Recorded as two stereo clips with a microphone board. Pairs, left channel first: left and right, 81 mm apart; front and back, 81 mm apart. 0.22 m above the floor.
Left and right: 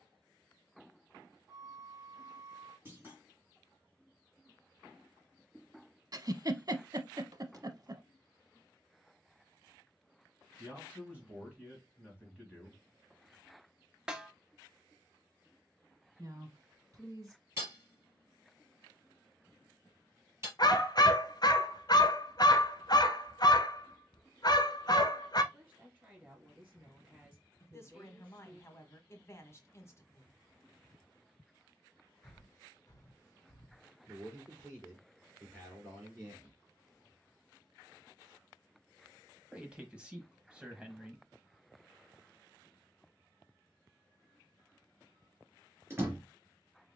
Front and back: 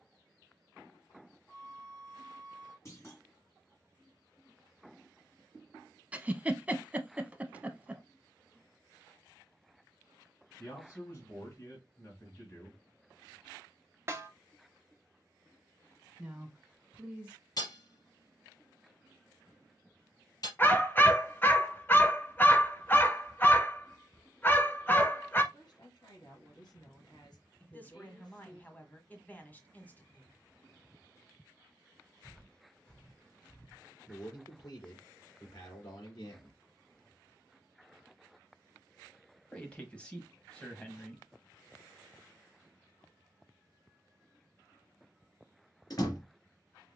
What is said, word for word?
The officer was bored. He had nothing to do. No, please. This were in her mind, however, it vanished instantly. Rewarding completed, we paddled on again. Pray take a seat, Sir Henry.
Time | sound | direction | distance
1.5 | a flute | 65° right | 2 m
2.9 | a clunk | 35° right | 2 m
6.1 | a giggle | 110° right | 0.6 m
10.6 | a man speaking | 30° right | 1.9 m
14.1 | a snare drum | 165° right | 0.7 m
16.2 | a woman speaking | 100° right | 1.6 m
17.6 | hammering | 35° right | 3 m
20.6 | a dog barking | 65° left | 1.0 m
25.5 | a woman speaking | 25° right | 3 m
27.6 | a man speaking | 60° left | 1.2 m
32.2 | breathing | 80° left | 1.6 m
34.1 | a man speaking | 35° right | 3.5 m
39.5 | a man speaking | 40° right | 1.2 m
45.9 | a door slam | 35° right | 2.5 m